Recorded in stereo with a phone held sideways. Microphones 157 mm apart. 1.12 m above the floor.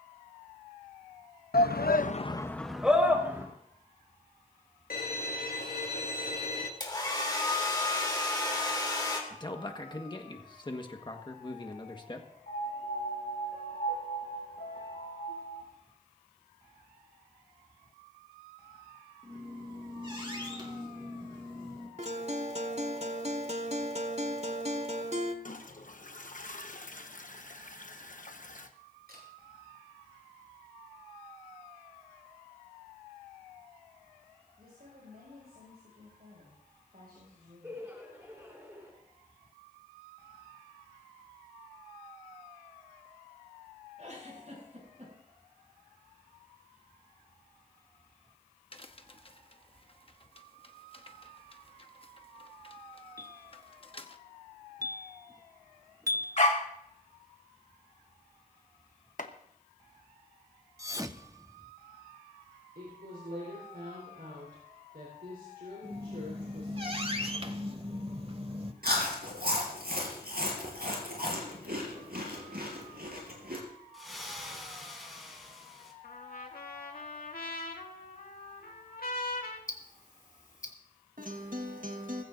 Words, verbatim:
Tell Buck I couldn't get you, said Mister Crocker, moving another step. It was later found out that this German church was...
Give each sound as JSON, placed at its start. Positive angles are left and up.
{"t": 1.5, "sound": "a shout", "side_deg": 80, "distance_m": 1.1}
{"t": 4.9, "sound": "a violin", "side_deg": 70, "distance_m": 1.8}
{"t": 6.8, "sound": "a hair dryer", "side_deg": 25, "distance_m": 2.5}
{"t": 9.3, "sound": "a man speaking", "side_deg": 30, "distance_m": 1.5}
{"t": 12.5, "sound": "a piano", "side_deg": 75, "distance_m": 4.0}
{"t": 19.2, "sound": "a squeak", "side_deg": -30, "distance_m": 2.0}
{"t": 22.0, "sound": "a guitar", "side_deg": -45, "distance_m": 1.3}
{"t": 25.4, "sound": "a toilet flushing", "side_deg": 55, "distance_m": 1.1}
{"t": 29.1, "sound": "a camera shutter", "side_deg": -80, "distance_m": 9.5}
{"t": 34.6, "sound": "a woman speaking", "side_deg": -75, "distance_m": 6.5}
{"t": 37.6, "sound": "laughter", "side_deg": -10, "distance_m": 8.0}
{"t": 44.0, "sound": "a giggle", "side_deg": -50, "distance_m": 7.0}
{"t": 48.7, "sound": "a crack", "side_deg": 35, "distance_m": 0.9}
{"t": 53.2, "sound": "a bell", "side_deg": -20, "distance_m": 0.7}
{"t": 56.4, "sound": "a dog barking", "side_deg": 50, "distance_m": 1.8}
{"t": 59.2, "sound": "chopping", "side_deg": 55, "distance_m": 1.1}
{"t": 60.8, "sound": "a thud", "side_deg": -20, "distance_m": 0.6}
{"t": 62.8, "sound": "a woman speaking", "side_deg": -85, "distance_m": 4.0}
{"t": 65.8, "sound": "a squeak", "side_deg": -40, "distance_m": 1.0}
{"t": 68.8, "sound": "chewing", "side_deg": -75, "distance_m": 4.0}
{"t": 73.9, "sound": "a splash", "side_deg": 0, "distance_m": 3.0}
{"t": 76.0, "sound": "a trumpet", "side_deg": 75, "distance_m": 2.0}
{"t": 79.7, "sound": "ticking", "side_deg": 60, "distance_m": 2.0}
{"t": 81.2, "sound": "a guitar", "side_deg": -60, "distance_m": 1.6}